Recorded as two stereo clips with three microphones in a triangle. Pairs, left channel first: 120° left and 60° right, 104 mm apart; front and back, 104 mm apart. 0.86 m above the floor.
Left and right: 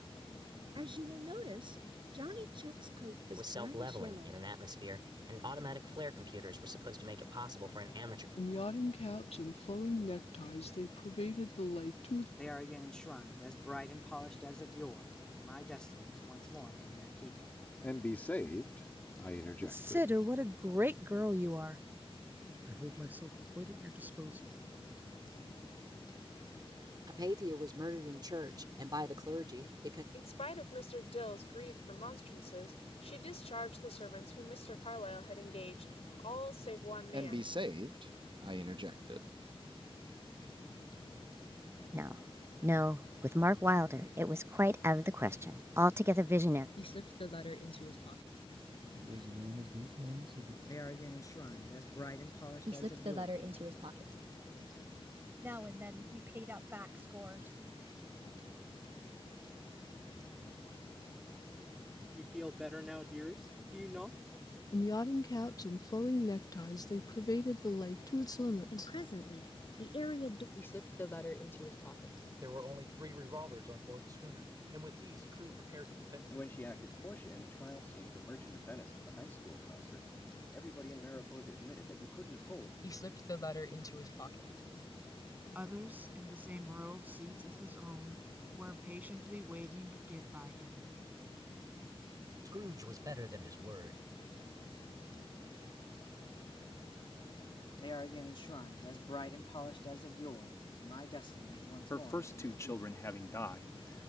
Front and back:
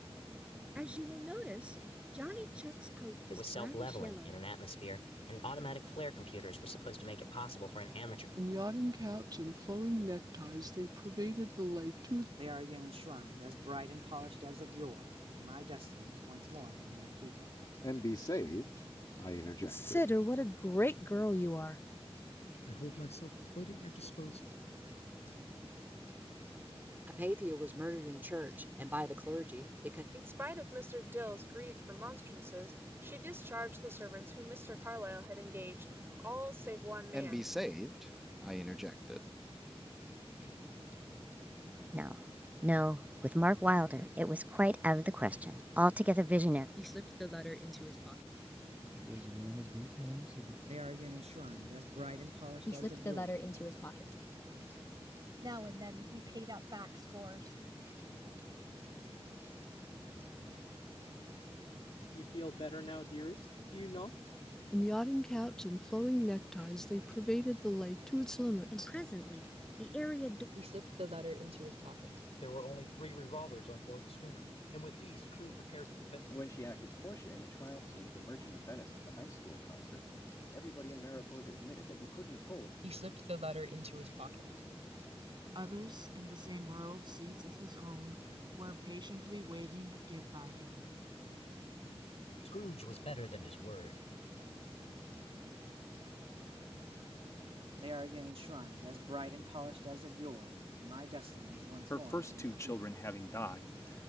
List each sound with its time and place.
0.8 s a woman speaking: 100° right
3.3 s a man speaking: 20° right
8.4 s a woman speaking: 130° left
12.4 s a man speaking: 160° right
17.8 s a man speaking: 50° left
19.6 s a woman speaking: 30° right
22.7 s a man speaking: 15° left
27.1 s a woman speaking: 105° right
30.1 s a woman speaking: 115° left
37.1 s a man speaking: 95° right
41.9 s a woman speaking: 115° right
46.8 s a woman speaking: 90° left
48.9 s a man speaking: 100° right
50.7 s a man speaking: straight behind
52.7 s a woman speaking: 60° right
55.4 s a woman speaking: 130° right
62.1 s a woman speaking: 25° left
64.7 s a woman speaking: 85° left
68.7 s a woman speaking: 85° left
70.5 s a woman speaking: 170° right
72.4 s a man speaking: 10° right
76.3 s a man speaking: 55° left
82.8 s a woman speaking: 175° left
85.5 s a woman speaking: 135° right
92.5 s a man speaking: 5° right
97.8 s a man speaking: 155° left
101.9 s a man speaking: 60° left